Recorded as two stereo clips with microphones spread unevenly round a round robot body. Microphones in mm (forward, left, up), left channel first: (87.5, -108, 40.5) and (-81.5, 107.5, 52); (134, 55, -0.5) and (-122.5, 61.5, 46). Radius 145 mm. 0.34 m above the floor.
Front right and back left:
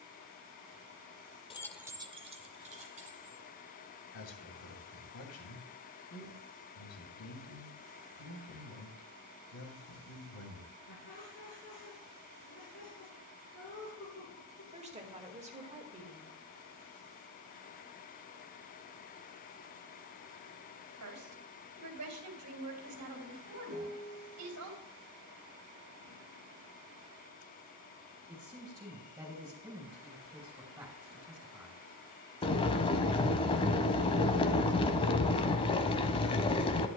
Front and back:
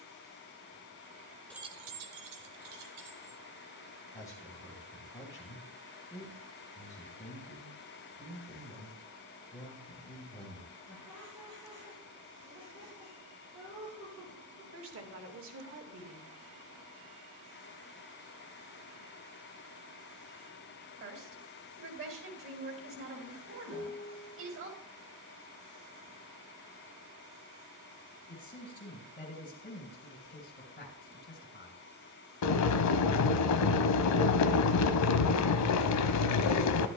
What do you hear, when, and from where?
1.5 s keys jangling: 45° right, 0.6 m; by 3.4 s 165° right, 3 m
4.1 s a man speaking: 75° right, 2.5 m
10.9 s laughter: 100° right, 4.5 m
14.7 s a woman speaking: 175° right, 1.7 m
21.0 s a woman speaking: 140° left, 2.5 m
23.7 s dishes clattering: 160° left, 3 m
28.3 s a man speaking: 50° left, 3 m
32.4 s boiling: 20° left, 0.6 m